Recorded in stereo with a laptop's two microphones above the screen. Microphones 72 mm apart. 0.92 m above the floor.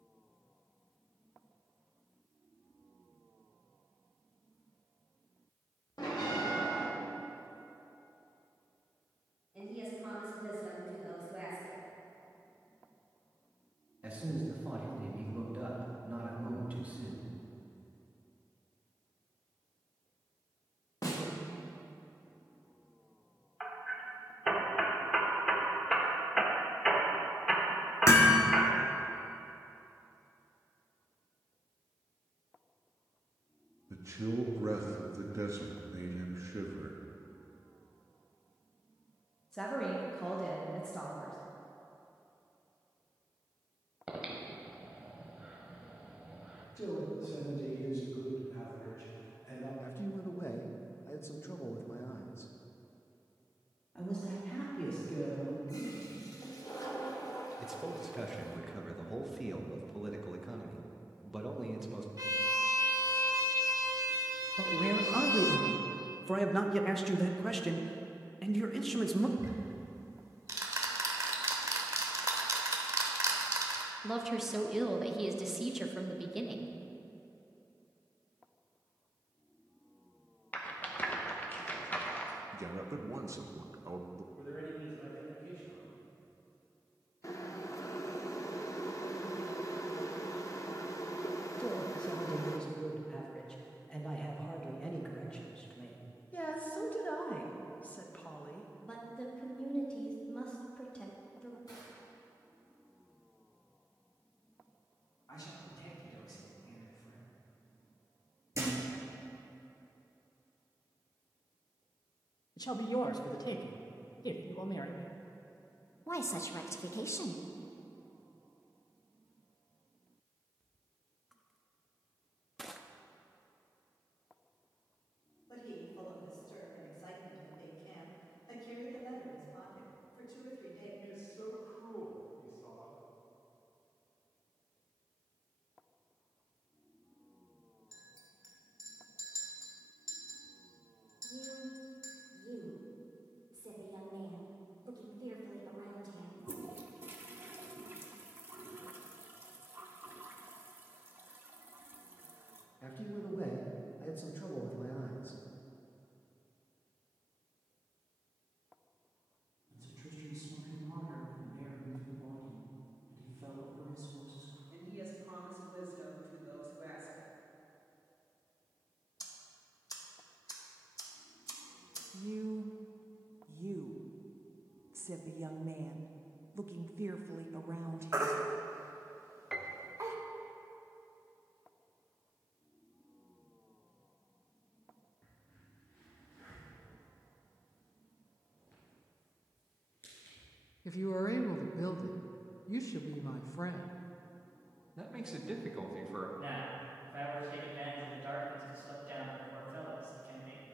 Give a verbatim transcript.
And he has promised wisdom to those who ask him. As soon as the fight may be looked up, not a moment too soon. The chill breath of the desert made him shiver. Savareen called in at Stalwart. Till seventy years ago, average, and after you went away, I had some trouble with my eyes. I was the happiest girl. Its full discussion would cover the whole field of political economy, but only its most... But where are we? For I have not yet asked you that question, and your instruments must... Loved her so ill that he has deceived her from the beginning. Get up at once and look out. Were there any means of identification? Still, seventy years a good average, and I have hardly any corrections to make. Yes, so did I, said Polly. But the communities must protect the... I shall protect those and friend. It shall be yours for the taking, if you will marry me. Why such rectification? But he, full of the stir and excitement of the big camp, had carried the letter in his pocket for two or three days. It is so cruel, he thought. You, you, said the young man, looking fearfully around him. After you went away, I had some trouble with my eyes. And Sir Tristram smoking water and air into the body, and he fell over his horse's croup. And he has promised wisdom to those who ask him. You, you, said the young man, looking fearfully around him. If you are able to build it, you should be my friend. That makes a difficulty for... Now, if I were to take advantage of the darkness to slip down before Phillips,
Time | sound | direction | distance
6.0 | a bell | 70° left (ahead or behind) | 1.8 m
9.5 | a woman speaking | 10° right (ahead or behind) | 3.5 m
14.0 | a man speaking | 20° right (ahead or behind) | 1.5 m
21.0 | a snare drum | 55° left (ahead or behind) | 1.7 m
23.6 | hammering | 5° left (ahead or behind) | 1.5 m
28.1 | hammering | 40° left (ahead or behind) | 0.8 m
33.9 | a man speaking | 45° right (ahead or behind) | 0.9 m
39.5 | a woman speaking | 10° left (ahead or behind) | 0.9 m
44.1 | breathing | 15° right (ahead or behind) | 1.2 m
46.8 | a man speaking | 50° left (ahead or behind) | 1.7 m
49.8 | a man speaking | 35° left (ahead or behind) | 0.9 m
54.0 | a man speaking | 25° left (ahead or behind) | 2 m
55.7 | a toilet flushing | 55° left (ahead or behind) | 0.9 m
57.6 | a man speaking | 5° right (ahead or behind) | 1.0 m
62.2 | a violin | 55° right (ahead or behind) | 0.8 m
64.6 | a man speaking | 5° left (ahead or behind) | 0.6 m
69.4 | ticking | 50° right (ahead or behind) | 1.0 m
74.0 | a woman speaking | 5° right (ahead or behind) | 0.6 m
80.5 | a rattle | 25° left (ahead or behind) | 0.8 m
82.5 | a man speaking | 45° right (ahead or behind) | 0.6 m
84.3 | a man speaking | 40° left (ahead or behind) | 3.5 m
87.2 | boiling | 45° left (ahead or behind) | 0.6 m
91.6 | a man speaking | 15° left (ahead or behind) | 0.7 m
96.3 | a woman speaking | 25° left (ahead or behind) | 0.8 m
98.9 | a woman speaking | 15° left (ahead or behind) | 1.1 m
101.7 | crushing | 60° left (ahead or behind) | 3.5 m
105.3 | a man speaking | 60° left (ahead or behind) | 2.5 m
108.5 | a thud | 40° right (ahead or behind) | 2.0 m
112.6 | a woman speaking | 65° left (ahead or behind) | 0.7 m
116.1 | a woman speaking | 40° left (ahead or behind) | 0.7 m
121.3 | crushing | centre (ahead or behind) | 0.7 m
125.5 | a woman speaking | 75° left (ahead or behind) | 3 m
131.0 | a man speaking | 35° left (ahead or behind) | 2 m
137.9 | a clink | 55° right (ahead or behind) | 2.0 m
141.2 | a woman speaking | 75° right (ahead or behind) | 2.5 m
146.4 | a toilet flushing | 30° right (ahead or behind) | 0.9 m
152.8 | a man speaking | 30° left (ahead or behind) | 1.5 m
159.7 | a woman speaking | 45° right (ahead or behind) | 2 m
164.7 | a woman speaking | 30° right (ahead or behind) | 2.0 m
169.2 | ticking | 55° left (ahead or behind) | 1.0 m
172.1 | a woman speaking | 35° right (ahead or behind) | 0.7 m
178.1 | a baby crying | 45° right (ahead or behind) | 1.0 m
179.5 | a piano | 5° right (ahead or behind) | 0.6 m
185.2 | a crack | 30° left (ahead or behind) | 3 m
190.8 | a woman speaking | 50° left (ahead or behind) | 0.5 m
195.0 | a man speaking | 10° right (ahead or behind) | 0.8 m
196.4 | a man speaking | 25° right (ahead or behind) | 1.8 m